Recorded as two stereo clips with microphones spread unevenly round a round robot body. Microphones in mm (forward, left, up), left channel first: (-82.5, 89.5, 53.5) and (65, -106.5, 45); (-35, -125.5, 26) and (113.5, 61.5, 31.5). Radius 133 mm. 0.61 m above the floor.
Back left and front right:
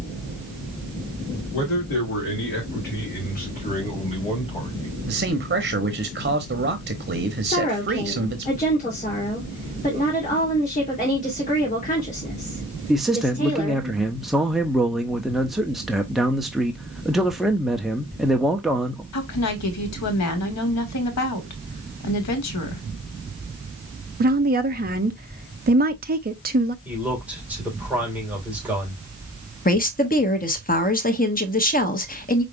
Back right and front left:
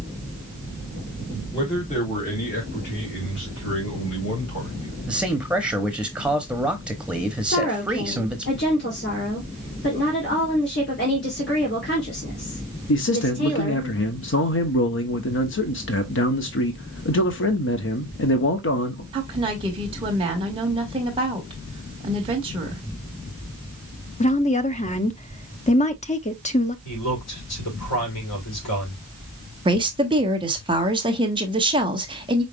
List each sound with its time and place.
1.5 s a man speaking: 155° left, 2.5 m; by 4.9 s 155° right, 3.5 m
5.1 s a man speaking: 35° right, 0.9 m
7.5 s a woman speaking: 175° right, 2.5 m
12.9 s a man speaking: 140° right, 0.8 m
19.1 s a woman speaking: 120° left, 1.7 m
24.2 s a woman speaking: 85° right, 0.7 m
26.9 s a man speaking: 135° right, 3 m
29.6 s a woman speaking: 105° left, 1.0 m